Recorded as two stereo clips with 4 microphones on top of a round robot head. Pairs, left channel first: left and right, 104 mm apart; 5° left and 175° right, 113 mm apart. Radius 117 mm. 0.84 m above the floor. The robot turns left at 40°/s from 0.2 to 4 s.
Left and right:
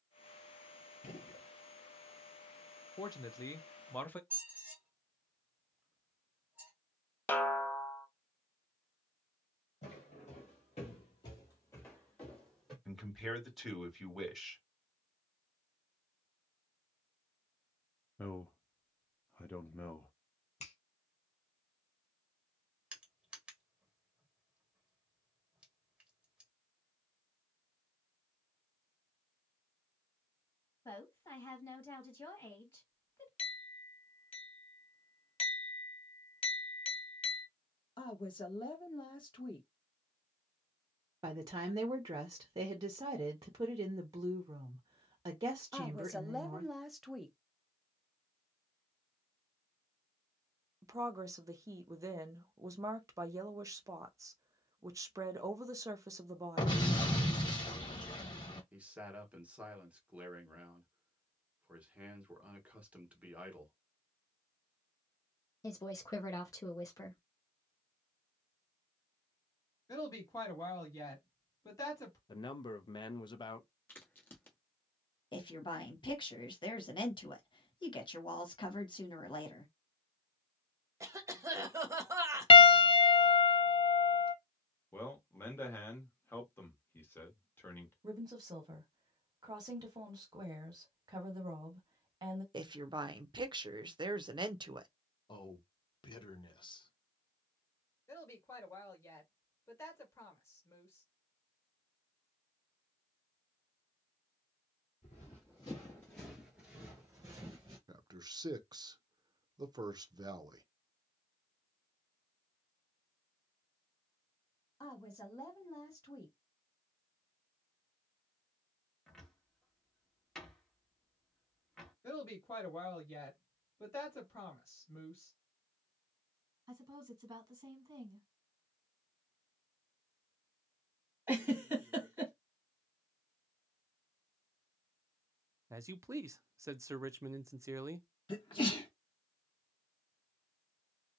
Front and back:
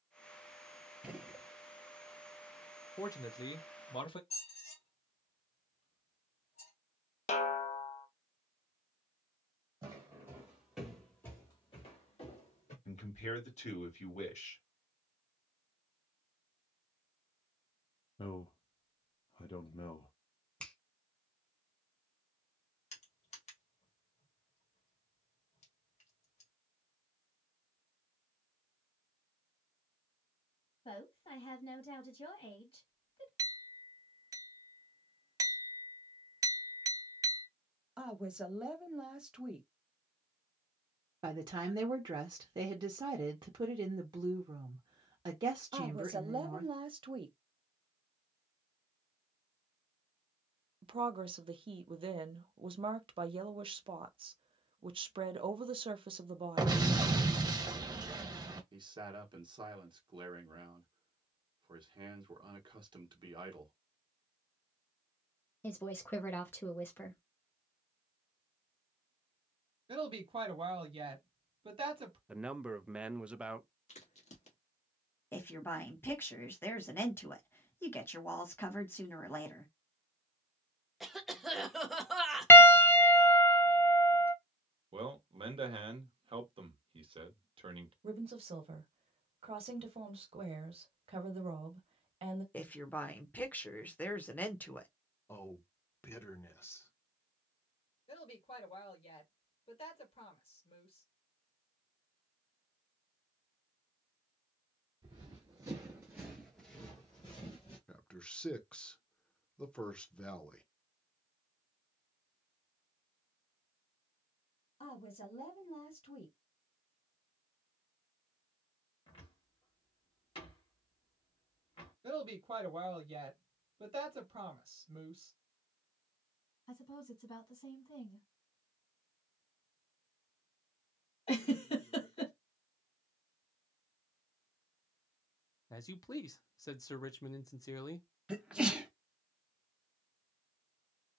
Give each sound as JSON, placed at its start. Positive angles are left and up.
{"t": 1.0, "sound": "a gunshot", "azimuth_deg": 105, "distance_m": 0.7}
{"t": 3.0, "sound": "a man speaking", "azimuth_deg": 60, "distance_m": 0.8}
{"t": 4.3, "sound": "a squeak", "azimuth_deg": -20, "distance_m": 1.2}
{"t": 7.3, "sound": "a snare drum", "azimuth_deg": 15, "distance_m": 0.6}
{"t": 9.8, "sound": "footsteps", "azimuth_deg": 130, "distance_m": 1.4}
{"t": 12.8, "sound": "a man speaking", "azimuth_deg": 0, "distance_m": 1.5}
{"t": 18.2, "sound": "a man speaking", "azimuth_deg": 20, "distance_m": 0.5}
{"t": 20.6, "sound": "a finger snap", "azimuth_deg": 85, "distance_m": 0.9}
{"t": 22.9, "sound": "crushing", "azimuth_deg": -10, "distance_m": 1.4}
{"t": 30.9, "sound": "a woman speaking", "azimuth_deg": 30, "distance_m": 1.8}
{"t": 33.4, "sound": "a clink", "azimuth_deg": 125, "distance_m": 0.6}
{"t": 38.0, "sound": "a woman speaking", "azimuth_deg": 105, "distance_m": 1.3}
{"t": 41.2, "sound": "a woman speaking", "azimuth_deg": -135, "distance_m": 0.7}
{"t": 45.7, "sound": "a woman speaking", "azimuth_deg": 180, "distance_m": 0.7}
{"t": 50.8, "sound": "a woman speaking", "azimuth_deg": -145, "distance_m": 0.5}
{"t": 56.6, "sound": "an explosion", "azimuth_deg": 135, "distance_m": 1.3}
{"t": 58.7, "sound": "a man speaking", "azimuth_deg": -160, "distance_m": 1.0}
{"t": 65.6, "sound": "a woman speaking", "azimuth_deg": 60, "distance_m": 0.7}
{"t": 69.9, "sound": "a woman speaking", "azimuth_deg": 145, "distance_m": 1.2}
{"t": 72.3, "sound": "a man speaking", "azimuth_deg": 105, "distance_m": 0.5}
{"t": 73.9, "sound": "a crack", "azimuth_deg": 20, "distance_m": 1.1}
{"t": 75.3, "sound": "a woman speaking", "azimuth_deg": 70, "distance_m": 1.3}
{"t": 81.0, "sound": "a cough", "azimuth_deg": -90, "distance_m": 1.0}
{"t": 82.5, "sound": "a piano", "azimuth_deg": 70, "distance_m": 0.5}
{"t": 84.9, "sound": "a man speaking", "azimuth_deg": 155, "distance_m": 1.0}
{"t": 88.0, "sound": "a woman speaking", "azimuth_deg": -145, "distance_m": 1.0}
{"t": 92.5, "sound": "a woman speaking", "azimuth_deg": -65, "distance_m": 0.7}
{"t": 95.3, "sound": "a man speaking", "azimuth_deg": 70, "distance_m": 1.0}
{"t": 98.1, "sound": "a woman speaking", "azimuth_deg": 30, "distance_m": 1.6}
{"t": 105.0, "sound": "running footsteps", "azimuth_deg": 140, "distance_m": 1.1}
{"t": 107.9, "sound": "a man speaking", "azimuth_deg": -70, "distance_m": 0.6}
{"t": 114.8, "sound": "a woman speaking", "azimuth_deg": 35, "distance_m": 1.7}
{"t": 119.1, "sound": "a cupboard door", "azimuth_deg": 5, "distance_m": 1.4}
{"t": 122.0, "sound": "a woman speaking", "azimuth_deg": 150, "distance_m": 1.2}
{"t": 126.7, "sound": "a woman speaking", "azimuth_deg": -35, "distance_m": 1.2}
{"t": 131.3, "sound": "a giggle", "azimuth_deg": -20, "distance_m": 1.7}
{"t": 135.7, "sound": "a man speaking", "azimuth_deg": -40, "distance_m": 0.5}
{"t": 138.3, "sound": "a sneeze", "azimuth_deg": 105, "distance_m": 1.3}